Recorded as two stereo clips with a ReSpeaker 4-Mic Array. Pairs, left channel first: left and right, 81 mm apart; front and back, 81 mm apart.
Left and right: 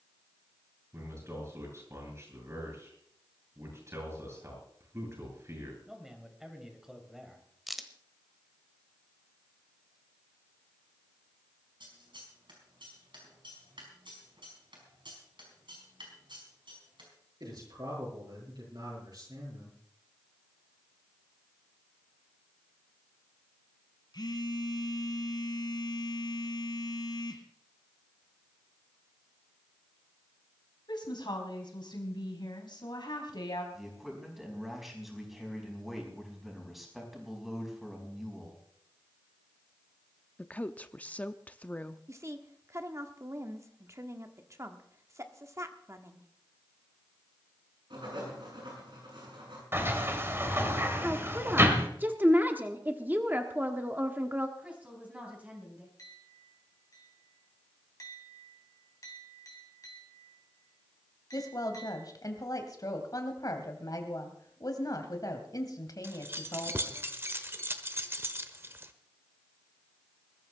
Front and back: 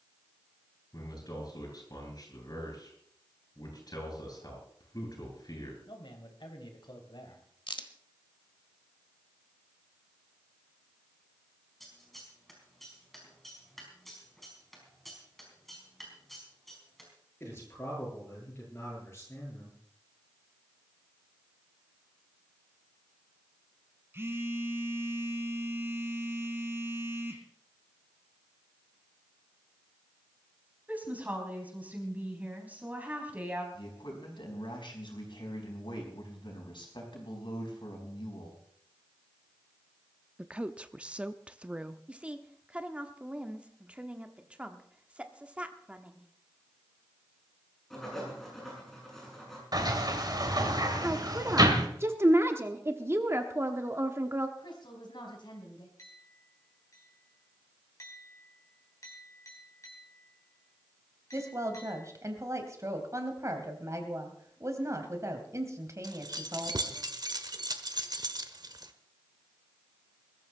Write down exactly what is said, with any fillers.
We must also expunge the verse which tells us how Pluto feared. No man would ever need a cloak there. It is probable that he did not understand them. Christmas holidays will soon be here, so a half day out. The equipment and rations we carried in weight would have been a respectable load for a mule. The coats were soaked through. You see, cutting off the limbs and trimming up the trunk sets the sap running. How could I? Just imagine if you were a poor little orphan girl. Crystal was not attending this. This well-judged and polite stroke on the part of Magua was not without instantaneous result.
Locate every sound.
0.9 s a man speaking: 40° right, 8.5 m
5.9 s a man speaking: 5° right, 3 m
7.7 s a crack: straight ahead, 1.3 m
11.8 s scissors: 90° right, 4.5 m
17.4 s a man speaking: 60° right, 10 m
24.1 s a phone buzzing: 120° left, 2 m
30.9 s a woman speaking: 110° left, 4 m
33.7 s a man speaking: straight ahead, 5 m
40.4 s a woman speaking: 130° left, 0.6 m
42.1 s a woman speaking: 115° right, 1.4 m
47.9 s writing: 85° right, 7 m
49.7 s a sliding door: 150° right, 2 m
51.0 s a woman speaking: 145° right, 1.1 m
54.6 s a woman speaking: 20° right, 4 m
56.0 s a clink: 45° left, 3.5 m
61.3 s a woman speaking: 130° left, 3 m
66.0 s keys jangling: 150° right, 1.1 m